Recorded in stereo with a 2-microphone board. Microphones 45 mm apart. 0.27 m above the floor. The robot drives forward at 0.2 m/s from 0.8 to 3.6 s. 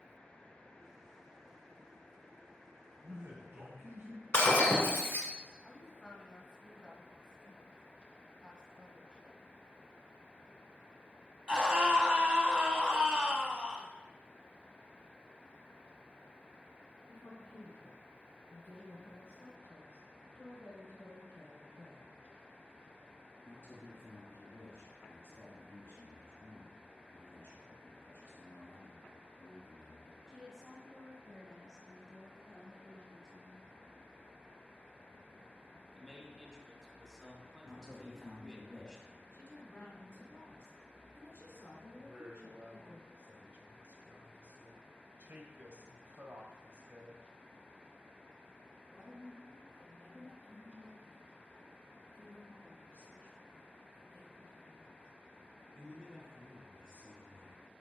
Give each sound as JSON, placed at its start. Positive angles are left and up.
{"t": 3.0, "sound": "a man speaking", "side_deg": -50, "distance_m": 2.0}
{"t": 4.3, "sound": "breaking glass", "side_deg": 65, "distance_m": 1.3}
{"t": 5.7, "sound": "a woman speaking", "side_deg": 25, "distance_m": 1.3}
{"t": 11.5, "sound": "a scream", "side_deg": -15, "distance_m": 1.7}
{"t": 17.1, "sound": "a woman speaking", "side_deg": 70, "distance_m": 3.0}
{"t": 23.4, "sound": "a man speaking", "side_deg": 55, "distance_m": 2.5}
{"t": 30.3, "sound": "a woman speaking", "side_deg": 5, "distance_m": 1.3}
{"t": 36.0, "sound": "a man speaking", "side_deg": 10, "distance_m": 1.8}
{"t": 37.6, "sound": "a man speaking", "side_deg": 15, "distance_m": 2.0}
{"t": 39.3, "sound": "a woman speaking", "side_deg": 55, "distance_m": 2.0}
{"t": 42.0, "sound": "a man speaking", "side_deg": -40, "distance_m": 1.2}
{"t": 48.9, "sound": "a woman speaking", "side_deg": 30, "distance_m": 2.5}
{"t": 55.8, "sound": "a man speaking", "side_deg": -15, "distance_m": 2.5}